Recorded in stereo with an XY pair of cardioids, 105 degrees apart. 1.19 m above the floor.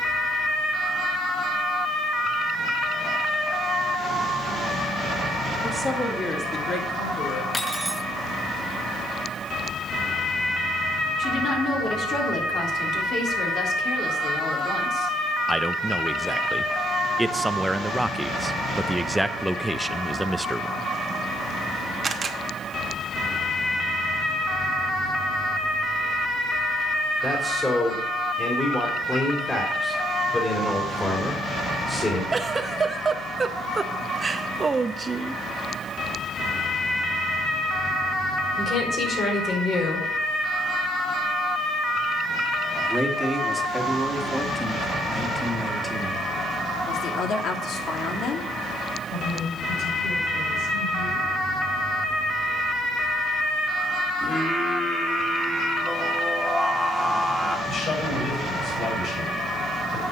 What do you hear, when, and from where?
5.6 s a woman speaking: 20° left, 2.5 m; by 7.4 s 55° left, 4 m
7.5 s cutlery clinking: 15° left, 1.0 m
11.2 s a woman speaking: 55° left, 4 m
15.5 s a man speaking: 10° right, 0.6 m
22.0 s a camera shutter: 40° right, 1.1 m
27.2 s a man speaking: 15° left, 3.5 m
32.3 s a giggle: 30° right, 0.8 m
38.6 s a woman speaking: 50° left, 5 m
42.8 s a man speaking: straight ahead, 2 m
46.9 s a woman speaking: 60° left, 2.5 m
49.1 s a woman speaking: 70° left, 7.5 m
54.2 s singing: 5° left, 2 m
57.7 s a man speaking: 60° left, 7 m